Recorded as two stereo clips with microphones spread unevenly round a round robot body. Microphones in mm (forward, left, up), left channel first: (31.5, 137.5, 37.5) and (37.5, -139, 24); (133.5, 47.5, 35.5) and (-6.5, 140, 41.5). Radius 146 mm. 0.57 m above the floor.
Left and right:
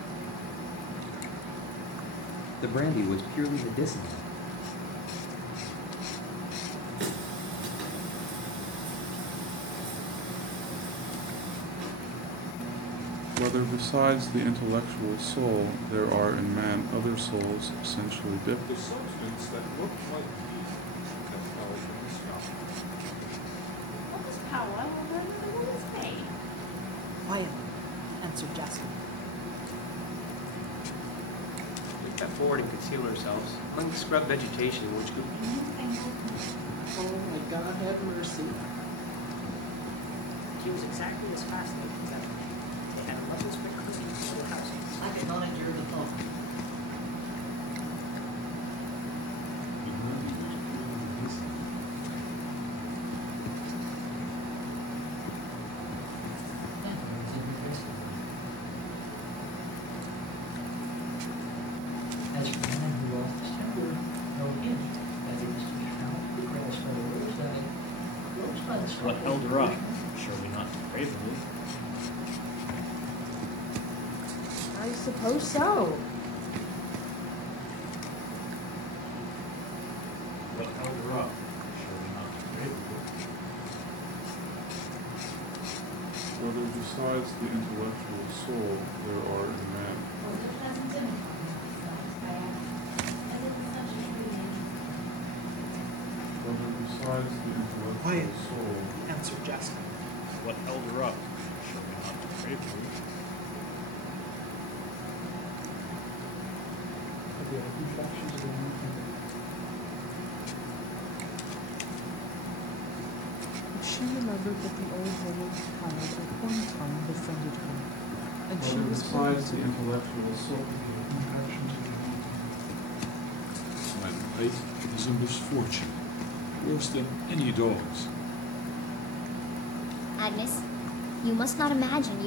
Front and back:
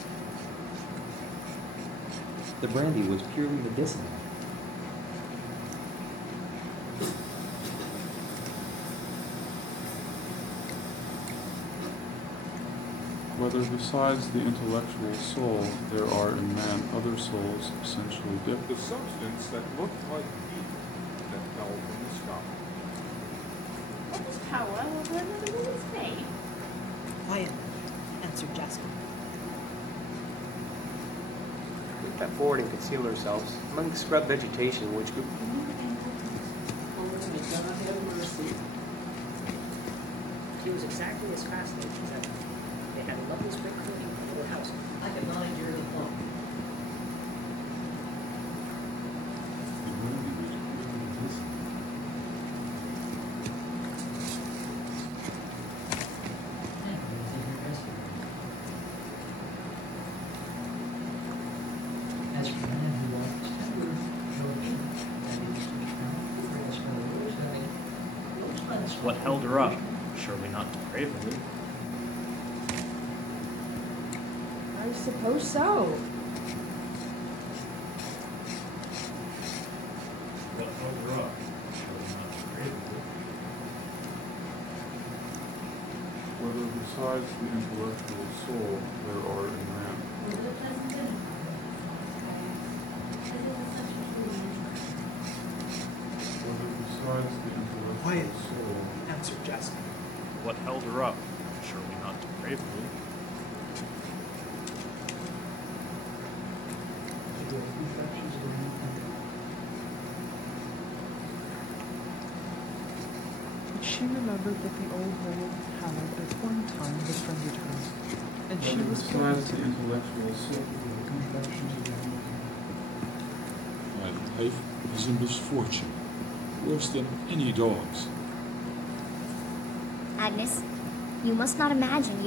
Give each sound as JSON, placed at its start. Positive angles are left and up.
{"t": 2.6, "sound": "a man speaking", "azimuth_deg": 120, "distance_m": 0.9}
{"t": 7.0, "sound": "a running tap", "azimuth_deg": -140, "distance_m": 5.5}
{"t": 13.4, "sound": "a man speaking", "azimuth_deg": -65, "distance_m": 0.7}
{"t": 18.7, "sound": "a man speaking", "azimuth_deg": 40, "distance_m": 1.4}
{"t": 24.1, "sound": "a woman speaking", "azimuth_deg": 70, "distance_m": 2.0}
{"t": 27.2, "sound": "a man speaking", "azimuth_deg": -25, "distance_m": 0.7}
{"t": 32.0, "sound": "a man speaking", "azimuth_deg": 80, "distance_m": 1.4}
{"t": 35.3, "sound": "a woman speaking", "azimuth_deg": -140, "distance_m": 6.5}
{"t": 37.0, "sound": "a woman speaking", "azimuth_deg": -160, "distance_m": 1.9}
{"t": 40.6, "sound": "a man speaking", "azimuth_deg": 125, "distance_m": 1.6}
{"t": 45.0, "sound": "a man speaking", "azimuth_deg": -90, "distance_m": 2.0}
{"t": 49.8, "sound": "a man speaking", "azimuth_deg": -155, "distance_m": 8.5}
{"t": 56.8, "sound": "a man speaking", "azimuth_deg": -75, "distance_m": 3.5}
{"t": 62.3, "sound": "a man speaking", "azimuth_deg": 175, "distance_m": 6.0}
{"t": 69.0, "sound": "a man speaking", "azimuth_deg": 65, "distance_m": 1.2}
{"t": 74.8, "sound": "a woman speaking", "azimuth_deg": 160, "distance_m": 1.1}
{"t": 80.5, "sound": "a man speaking", "azimuth_deg": 170, "distance_m": 3.5}
{"t": 86.4, "sound": "a man speaking", "azimuth_deg": -140, "distance_m": 1.3}
{"t": 90.2, "sound": "a woman speaking", "azimuth_deg": -160, "distance_m": 3.5}
{"t": 96.4, "sound": "a man speaking", "azimuth_deg": 180, "distance_m": 4.5}
{"t": 98.0, "sound": "a man speaking", "azimuth_deg": -35, "distance_m": 1.7}
{"t": 100.4, "sound": "a man speaking", "azimuth_deg": 55, "distance_m": 0.6}
{"t": 107.4, "sound": "a man speaking", "azimuth_deg": 160, "distance_m": 2.0}
{"t": 113.7, "sound": "a woman speaking", "azimuth_deg": 25, "distance_m": 0.6}
{"t": 118.6, "sound": "a man speaking", "azimuth_deg": 170, "distance_m": 4.5}
{"t": 120.7, "sound": "a man speaking", "azimuth_deg": -80, "distance_m": 4.0}
{"t": 123.9, "sound": "a man speaking", "azimuth_deg": 115, "distance_m": 0.9}
{"t": 130.2, "sound": "a woman speaking", "azimuth_deg": 20, "distance_m": 0.6}